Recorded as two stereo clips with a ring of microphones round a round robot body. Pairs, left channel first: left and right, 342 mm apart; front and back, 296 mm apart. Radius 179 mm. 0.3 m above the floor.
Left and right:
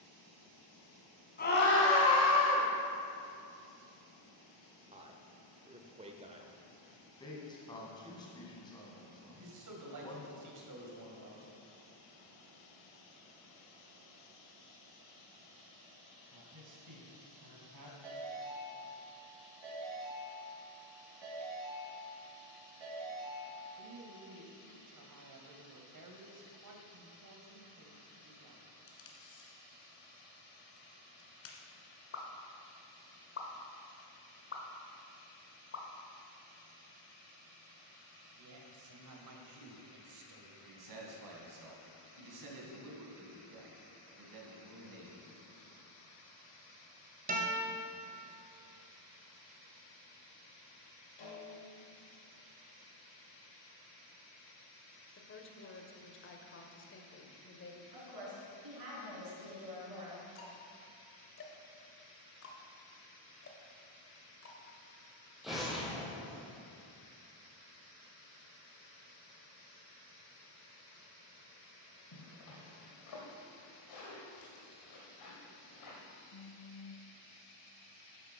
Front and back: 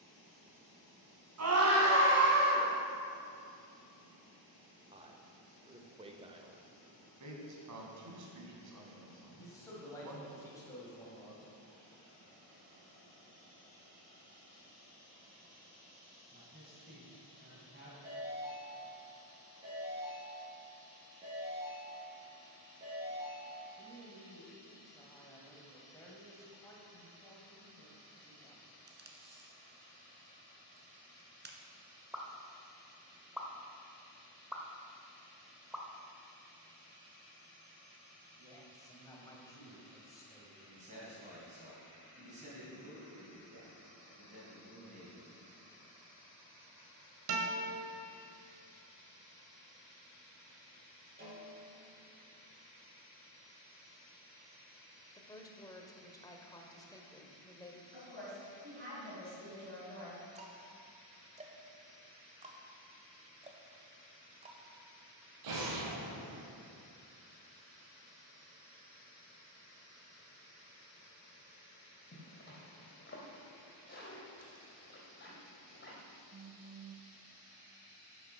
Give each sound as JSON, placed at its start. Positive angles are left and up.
{"t": 1.4, "sound": "a scream", "azimuth_deg": 155, "distance_m": 3.0}
{"t": 4.9, "sound": "a man speaking", "azimuth_deg": -135, "distance_m": 1.0}
{"t": 7.2, "sound": "a man speaking", "azimuth_deg": 165, "distance_m": 2.5}
{"t": 9.4, "sound": "a man speaking", "azimuth_deg": -80, "distance_m": 2.0}
{"t": 16.3, "sound": "a man speaking", "azimuth_deg": -120, "distance_m": 3.0}
{"t": 18.0, "sound": "a ringtone", "azimuth_deg": -100, "distance_m": 4.5}
{"t": 23.8, "sound": "a woman speaking", "azimuth_deg": -80, "distance_m": 1.6}
{"t": 28.9, "sound": "tape being pulled", "azimuth_deg": 125, "distance_m": 1.7}
{"t": 32.1, "sound": "a pop", "azimuth_deg": 95, "distance_m": 1.4}
{"t": 38.4, "sound": "a woman speaking", "azimuth_deg": -80, "distance_m": 1.7}
{"t": 40.6, "sound": "a man speaking", "azimuth_deg": -115, "distance_m": 3.0}
{"t": 47.3, "sound": "a guitar", "azimuth_deg": -150, "distance_m": 1.6}
{"t": 51.2, "sound": "a snare drum", "azimuth_deg": 120, "distance_m": 3.5}
{"t": 55.1, "sound": "a woman speaking", "azimuth_deg": 70, "distance_m": 1.4}
{"t": 57.9, "sound": "a woman speaking", "azimuth_deg": -120, "distance_m": 4.5}
{"t": 60.4, "sound": "ticking", "azimuth_deg": 120, "distance_m": 1.6}
{"t": 65.4, "sound": "an explosion", "azimuth_deg": 180, "distance_m": 2.0}
{"t": 72.1, "sound": "a zipper", "azimuth_deg": 55, "distance_m": 3.5}
{"t": 76.3, "sound": "a phone buzzing", "azimuth_deg": 125, "distance_m": 0.6}